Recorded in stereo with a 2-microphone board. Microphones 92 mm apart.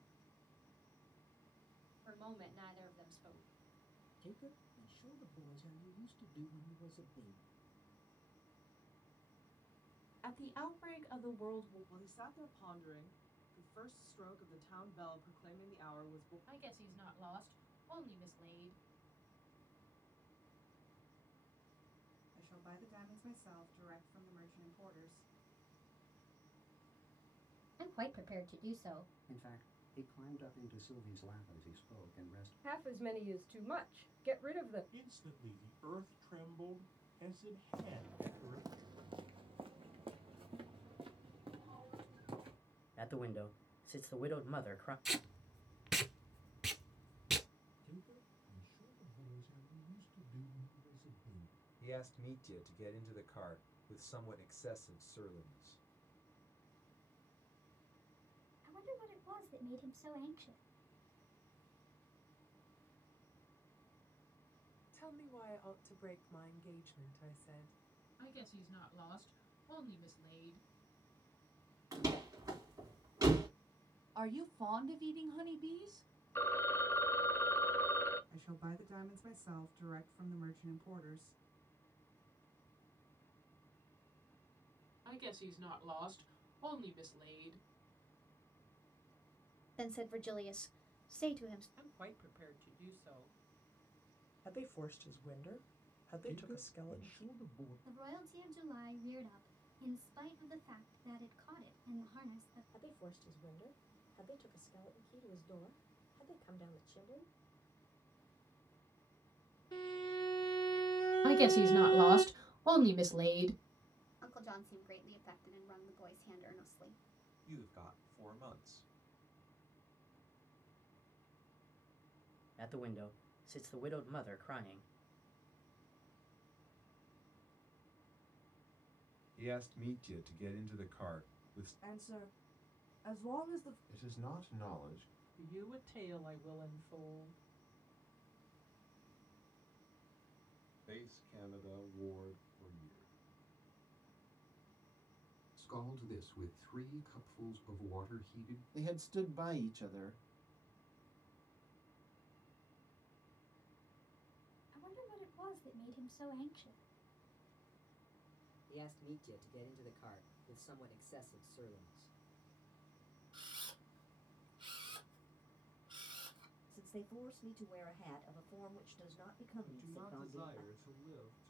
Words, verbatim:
For a moment, neither of them spoke. Take her and show the boys how you used to do when you was a baby. At the outbreak of the World War... While he sat there pondering, the first stroke of the town bell proclaiming the hour was... I guess he's not lost, only mislaid. I shall buy the diamonds myself, direct from the merchant importers. I'm quite prepared to do so. In fact, he climbed up into Sylvie's lap as he spoke and rested. Half as many is too much. Get rid of them. Instantly, the earth trembled as it had earth. At the window sits the widowed mother crying. Take her and show the boys how we used to do when he was a baby. He asked Mitya to get into the cart with somewhat excessive surliness. I wonder what it was that made him so anxious. Tell me why I ought to break my engagement, I said. I guess he's not lost, only mislaid. Are you fond of eating honeybees? I shall buy the diamonds myself, direct from the merchant importers. I guess he's not lost, only mislaid. Then said Virgilius, say to him, I'm quite prepared to do so. Had they forced his winder? Had they Take took a skeleton? The royalty of July reared up, in spite of the fact that it caught it in the harness of... Had they forced his winder? Had they took a skeleton key to his door? Had they come down the chimney? I guess he's not lost, only mislaid. Uncle John seemed greatly affected and wrung the boy's hand earnestly. You've got four months. At the window sits the widowed mother crying. He asked Mitya to get into the cart with... Answer. As long as the... It is not knowledge. You a tale I will unfold. Face Canada Ward for year. Scald this with three cupfuls of water heated. They had stood by each other. I wonder what it was that made him so anxious. He asked Mitya to get into the cart with somewhat excessive surliness. Since they force me to wear a hat of a form which does not become me, do not desire to live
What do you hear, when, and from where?
2.0 s a woman speaking: 60° right (ahead or behind), 3 m
4.2 s a man speaking: 60° left (ahead or behind), 2.5 m
10.2 s a woman speaking: 25° left (ahead or behind), 1.9 m
11.9 s a woman speaking: 45° left (ahead or behind), 2.5 m
16.5 s a woman speaking: 20° right (ahead or behind), 1.6 m
22.4 s a woman speaking: 40° right (ahead or behind), 2 m
27.8 s a woman speaking: 40° right (ahead or behind), 1.2 m
29.3 s a man speaking: 20° left (ahead or behind), 1.4 m
32.6 s a woman speaking: 15° right (ahead or behind), 1.0 m
34.9 s a man speaking: 50° right (ahead or behind), 2 m
37.7 s footsteps: 5° left (ahead or behind), 0.7 m; by 42.6 s 70° right (ahead or behind), 2.5 m
43.0 s a man speaking: 20° left (ahead or behind), 1.0 m
45.0 s tape being pulled: 5° right (ahead or behind), 0.7 m
47.8 s a man speaking: 55° right (ahead or behind), 3.5 m
51.8 s a man speaking: 30° left (ahead or behind), 1.1 m
58.6 s a woman speaking: 30° right (ahead or behind), 2 m
64.9 s a woman speaking: 20° left (ahead or behind), 1.0 m
68.2 s a woman speaking: 35° left (ahead or behind), 3 m
71.9 s a door slam: 45° right (ahead or behind), 3 m
74.2 s a woman speaking: 45° right (ahead or behind), 1.6 m
76.3 s a phone ringing: 25° left (ahead or behind), 0.5 m
78.3 s a woman speaking: 50° right (ahead or behind), 3 m
85.0 s a woman speaking: 50° right (ahead or behind), 2.5 m
89.8 s a woman speaking: 10° left (ahead or behind), 0.9 m
91.8 s a woman speaking: 20° right (ahead or behind), 1.3 m
94.5 s a woman speaking: 25° left (ahead or behind), 1.1 m
96.2 s a man speaking: 15° left (ahead or behind), 1.5 m
97.8 s a woman speaking: 45° right (ahead or behind), 1.9 m
102.7 s a woman speaking: 45° left (ahead or behind), 3 m
109.7 s a violin: 50° left (ahead or behind), 2.5 m
111.2 s a woman speaking: 40° right (ahead or behind), 1.2 m
114.2 s a woman speaking: 30° left (ahead or behind), 1.1 m
117.5 s a man speaking: 40° right (ahead or behind), 1.7 m
122.6 s a man speaking: 5° left (ahead or behind), 0.9 m
129.4 s a man speaking: 15° right (ahead or behind), 1.4 m
131.8 s a woman speaking: 35° left (ahead or behind), 1.4 m
133.9 s a man speaking: 20° left (ahead or behind), 1.7 m
135.4 s a woman speaking: 15° right (ahead or behind), 1.3 m
140.9 s a man speaking: 30° right (ahead or behind), 1.6 m
145.6 s a man speaking: 40° left (ahead or behind), 2.5 m
148.7 s a man speaking: 45° right (ahead or behind), 1.3 m
154.7 s a woman speaking: 50° left (ahead or behind), 2 m
158.7 s a man speaking: 45° left (ahead or behind), 3 m
163.3 s a camera shutter: 60° right (ahead or behind), 1.4 m
166.7 s a woman speaking: 15° left (ahead or behind), 1.3 m
169.6 s a man speaking: 35° right (ahead or behind), 2.5 m